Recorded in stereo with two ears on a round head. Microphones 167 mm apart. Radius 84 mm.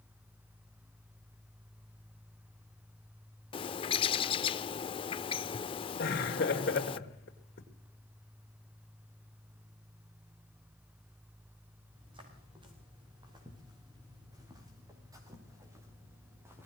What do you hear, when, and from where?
3.5 s a bird: 30° left (ahead or behind), 0.6 m
6.0 s laughter: 55° left (ahead or behind), 3 m
11.9 s footsteps: 30° right (ahead or behind), 8 m; by 16.7 s 15° right (ahead or behind), 6 m